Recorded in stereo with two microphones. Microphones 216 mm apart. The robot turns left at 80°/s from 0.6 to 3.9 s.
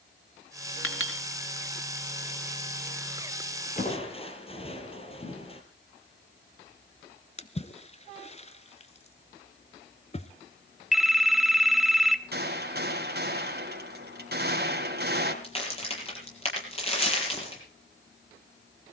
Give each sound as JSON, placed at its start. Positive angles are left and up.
{"t": 0.8, "sound": "a clink", "side_deg": 75, "distance_m": 2.0}
{"t": 3.8, "sound": "crushing", "side_deg": 40, "distance_m": 2.5}
{"t": 7.4, "sound": "a splash", "side_deg": 30, "distance_m": 0.9}
{"t": 10.9, "sound": "a phone ringing", "side_deg": 0, "distance_m": 1.1}
{"t": 12.3, "sound": "a gunshot", "side_deg": -50, "distance_m": 3.0}
{"t": 15.4, "sound": "a crack", "side_deg": 25, "distance_m": 8.5}